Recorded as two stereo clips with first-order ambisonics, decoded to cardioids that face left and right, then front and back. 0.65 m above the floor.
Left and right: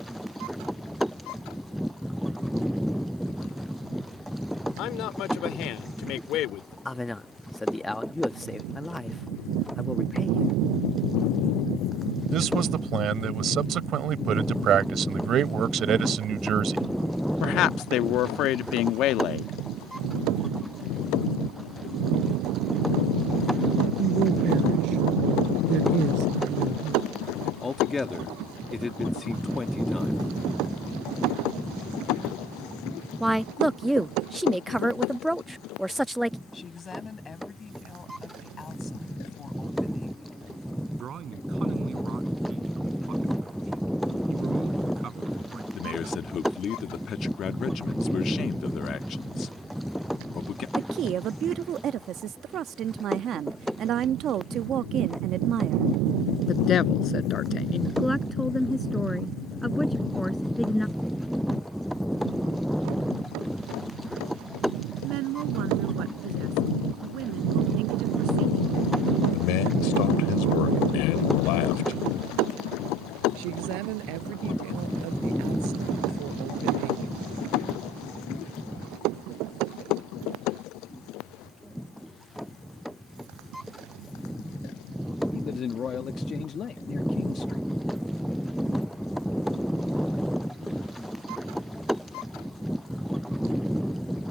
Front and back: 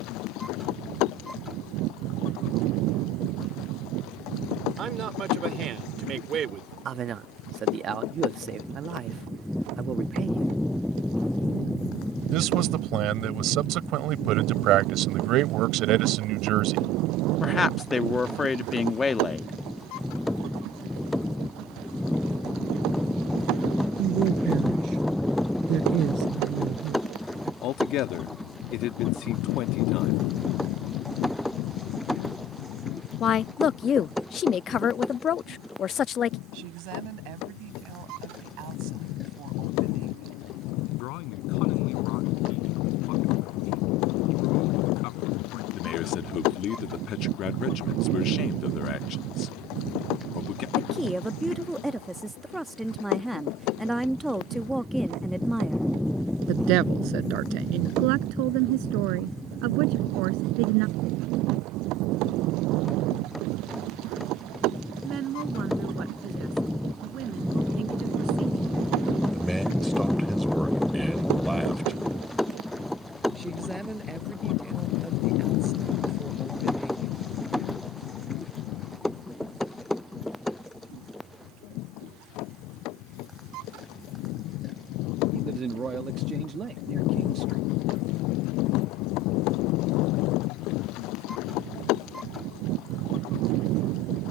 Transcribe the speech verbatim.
I'm not much of a hand to make way with. Avenant, said the owl, you have saved my life. I will repay you. This was the plan that was subsequently put into practice in the Great Works at Edison, New Jersey. Perhaps they were afraid of being waylaid. Altogether, it had been seen twenty times. Why, look, you. She may cover it with a brooch, or such like... She examined every detail of the outside before opening. Drawing a cunningly wrought key, he removed the cover. The mayor said hopefully that the Petrograd regiments were ashamed of their actions. The key of a beautiful edifice is thrust into my hand, and I'm told to walk in and admire. The devil, said D'Artagnan. Gluck told them his story, of which, of course, they did not think. Men will wonder what possessed him. Women will think it is receiving. The man stopped his work and laughed. She examined every detail of the outside before opening. In Royal Exchange Lane, near King Street.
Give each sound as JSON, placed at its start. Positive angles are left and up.
{"t": 4.8, "sound": "a man speaking", "azimuth_deg": 125}
{"t": 6.8, "sound": "a man speaking", "azimuth_deg": 170}
{"t": 12.3, "sound": "a man speaking", "azimuth_deg": -145}
{"t": 17.4, "sound": "a woman speaking", "azimuth_deg": 75}
{"t": 24.0, "sound": "a woman speaking", "azimuth_deg": -140}
{"t": 27.6, "sound": "a man speaking", "azimuth_deg": 20}
{"t": 33.2, "sound": "a woman speaking", "azimuth_deg": -5}
{"t": 36.5, "sound": "a woman speaking", "azimuth_deg": 160}
{"t": 41.0, "sound": "a man speaking", "azimuth_deg": -30}
{"t": 45.7, "sound": "a man speaking", "azimuth_deg": 40}
{"t": 50.8, "sound": "a woman speaking", "azimuth_deg": -100}
{"t": 56.5, "sound": "a woman speaking", "azimuth_deg": 150}
{"t": 58.0, "sound": "a woman speaking", "azimuth_deg": 175}
{"t": 65.0, "sound": "a woman speaking", "azimuth_deg": -130}
{"t": 69.3, "sound": "a man speaking", "azimuth_deg": 95}
{"t": 73.3, "sound": "a woman speaking", "azimuth_deg": -100}
{"t": 85.3, "sound": "a man speaking", "azimuth_deg": 135}